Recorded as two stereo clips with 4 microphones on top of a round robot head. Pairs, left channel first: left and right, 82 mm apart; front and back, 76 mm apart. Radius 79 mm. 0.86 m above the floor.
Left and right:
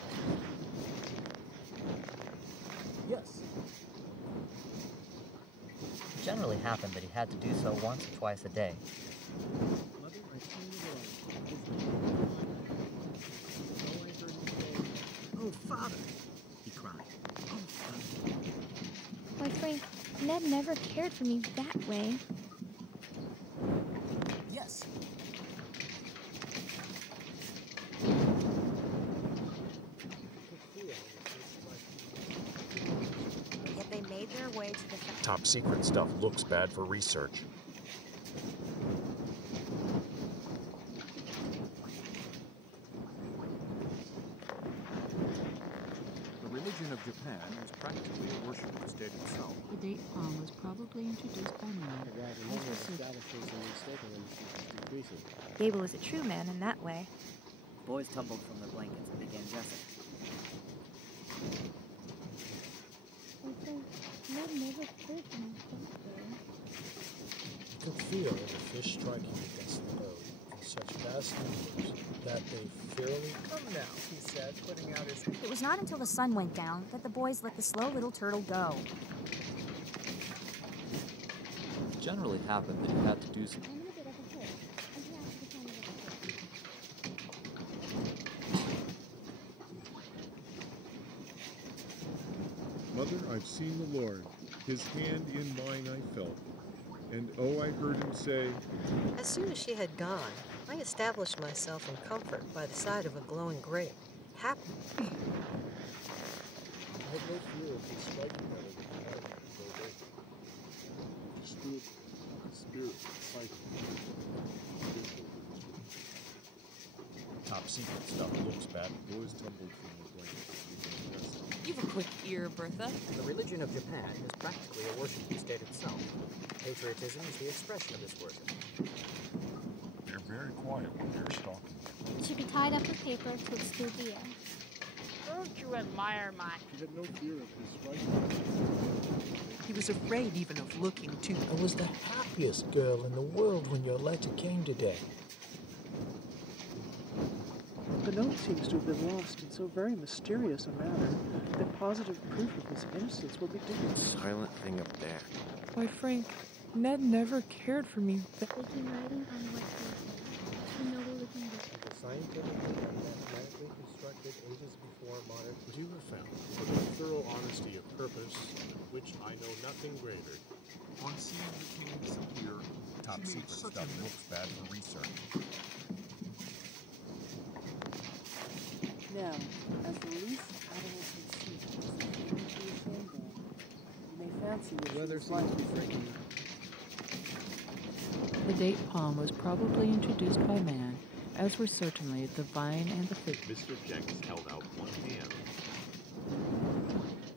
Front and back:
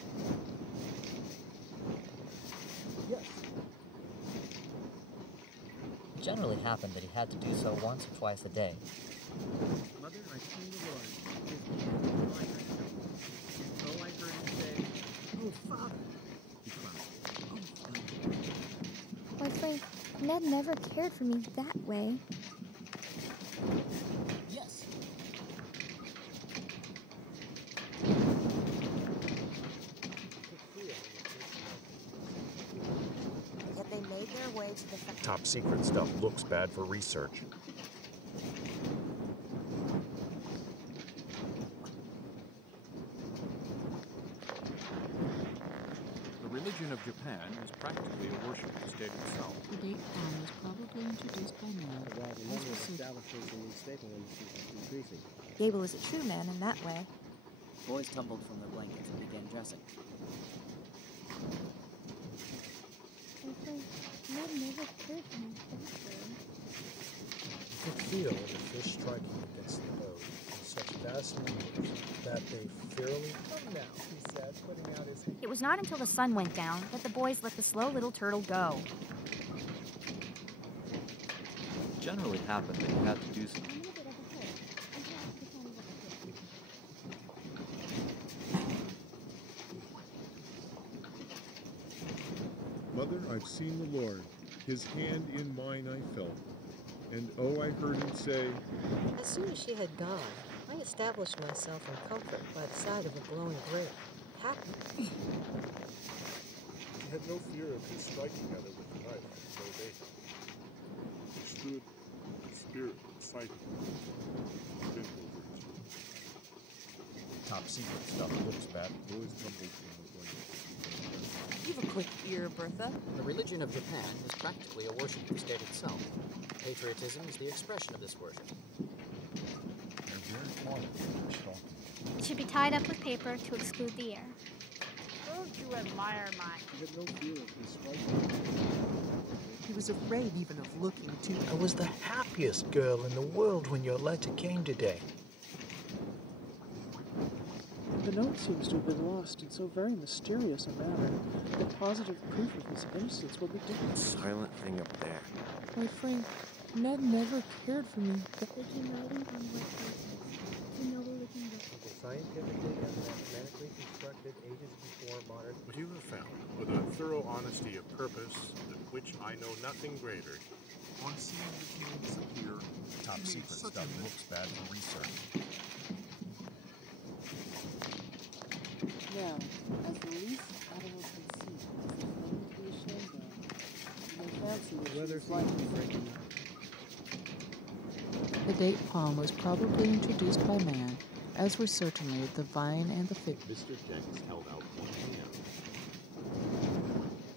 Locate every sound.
3.0 s a man speaking: 140° right
6.2 s a man speaking: 5° right
10.0 s a man speaking: 75° left
15.4 s a man speaking: 170° left
19.4 s a woman speaking: 10° left
24.5 s a man speaking: 145° right
30.4 s a man speaking: 140° left
33.8 s a woman speaking: 10° left
35.2 s a man speaking: 125° right
46.4 s a man speaking: 50° left
49.7 s a woman speaking: 5° right
52.0 s a man speaking: 65° right
55.6 s a woman speaking: 15° right
57.8 s a man speaking: 20° right
63.4 s a woman speaking: 85° right
67.7 s a man speaking: 55° right
73.4 s a woman speaking: 145° right
75.4 s a woman speaking: 65° left
81.9 s a man speaking: 80° right
83.7 s a woman speaking: 15° left
88.5 s a snare drum: 110° right
92.9 s a man speaking: 45° right
99.2 s a woman speaking: 175° left
104.7 s a sneeze: 10° left
107.0 s a man speaking: 50° left
111.4 s a man speaking: 55° left
117.5 s a man speaking: 50° right
119.0 s a man speaking: 125° right
121.7 s a woman speaking: 5° left
123.2 s a man speaking: 30° left
130.1 s a man speaking: 175° right
132.2 s a woman speaking: 80° left
135.3 s a woman speaking: 160° right
136.7 s a man speaking: 20° right
139.7 s a woman speaking: 175° right
141.5 s a man speaking: 100° left
148.1 s a woman speaking: 5° left
153.9 s a man speaking: 140° left
155.8 s a woman speaking: 160° right
158.6 s a woman speaking: 5° right
161.7 s a man speaking: 100° right
165.7 s a man speaking: 60° left
171.0 s a man speaking: 130° left
173.0 s a man speaking: 25° left
179.1 s a woman speaking: 30° right
184.9 s a man speaking: 125° right
188.5 s a woman speaking: 25° left
193.4 s a man speaking: 165° left